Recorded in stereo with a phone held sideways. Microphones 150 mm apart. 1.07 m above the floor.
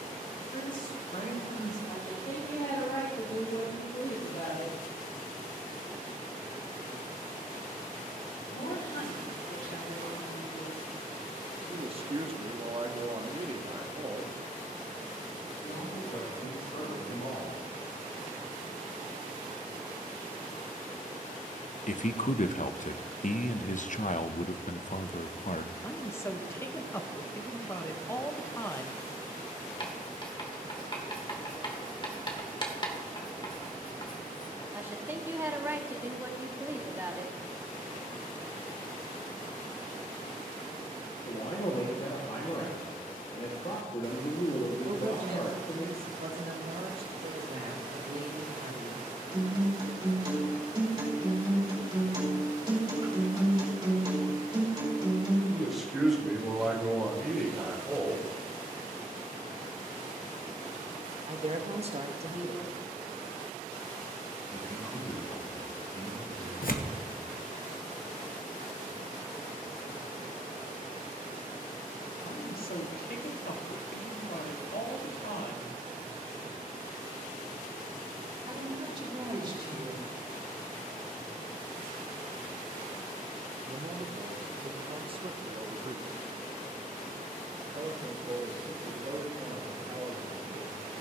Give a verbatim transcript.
I think you had a right to do what you please about it. More time. Excuse me while I go on reading my phone. If he could have helped it, he and his child would have been farther apart. I am so taken up with thinking about it all the time. I should think you had a right to do what you please about it. Well, I know that it's not my right. And it's prospered under the rule of the Lord. Police wasn't acknowledged to this man of leading party. Excuse me while I go on eating, I'm full. I thereupon started to eat it. I'm so taken up with thinking about it all the time. I'm much obliged to you. You know, it comes swiftly over the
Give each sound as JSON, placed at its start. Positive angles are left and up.
{"t": 0.4, "sound": "a woman speaking", "side_deg": 65, "distance_m": 4.5}
{"t": 1.9, "sound": "a woman speaking", "side_deg": 45, "distance_m": 4.5}
{"t": 8.5, "sound": "a woman speaking", "side_deg": 75, "distance_m": 3.0}
{"t": 11.7, "sound": "a man speaking", "side_deg": -40, "distance_m": 1.4}
{"t": 15.6, "sound": "a man speaking", "side_deg": 60, "distance_m": 2.5}
{"t": 21.9, "sound": "a man speaking", "side_deg": 55, "distance_m": 0.6}
{"t": 25.8, "sound": "a woman speaking", "side_deg": 15, "distance_m": 1.1}
{"t": 29.8, "sound": "writing", "side_deg": 30, "distance_m": 2.0}
{"t": 34.7, "sound": "a woman speaking", "side_deg": -15, "distance_m": 1.7}
{"t": 41.2, "sound": "a man speaking", "side_deg": 45, "distance_m": 1.8}
{"t": 44.9, "sound": "a woman speaking", "side_deg": -80, "distance_m": 2.5}
{"t": 49.3, "sound": "a guitar", "side_deg": -25, "distance_m": 5.0}
{"t": 55.5, "sound": "a man speaking", "side_deg": 0, "distance_m": 3.5}
{"t": 61.3, "sound": "a woman speaking", "side_deg": -45, "distance_m": 1.4}
{"t": 64.5, "sound": "a man speaking", "side_deg": 25, "distance_m": 3.5}
{"t": 66.6, "sound": "tearing paper", "side_deg": 70, "distance_m": 1.0}
{"t": 72.2, "sound": "a woman speaking", "side_deg": 80, "distance_m": 1.9}
{"t": 78.5, "sound": "a woman speaking", "side_deg": -30, "distance_m": 3.0}
{"t": 83.7, "sound": "a man speaking", "side_deg": -35, "distance_m": 0.9}
{"t": 87.6, "sound": "a man speaking", "side_deg": -30, "distance_m": 1.7}